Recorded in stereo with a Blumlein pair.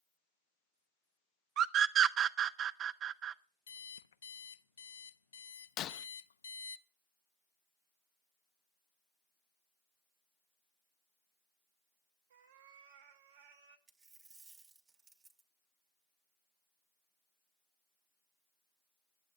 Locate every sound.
1.6 s a scream: 30° right, 0.8 m
3.7 s an alarm clock: 70° left, 0.5 m
5.8 s breaking glass: 35° left, 0.6 m
12.3 s a cat meowing: 55° right, 2 m
13.9 s a dropped coin: 25° right, 1.7 m